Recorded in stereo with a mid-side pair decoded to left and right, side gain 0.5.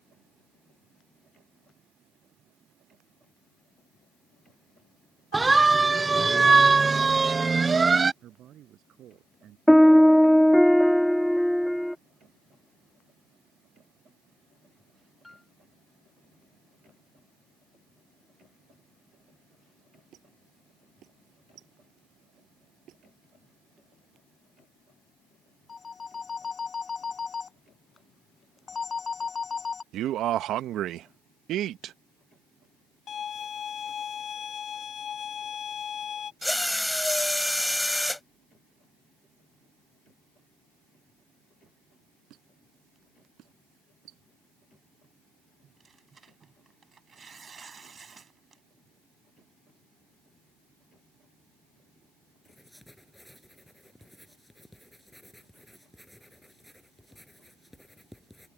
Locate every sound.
5.3 s a siren: 15° right; by 8.1 s 25° right
8.2 s a man speaking: 60° right
9.7 s a piano: 5° left
15.2 s a piano: 15° left
20.1 s a squeak: 60° right
25.7 s a phone ringing: 35° left
29.9 s a man speaking: 65° right
33.1 s a violin: 55° left
36.4 s a drill: 15° left
42.3 s a squeak: 70° right
45.6 s tearing paper: 35° right
52.5 s writing: 10° left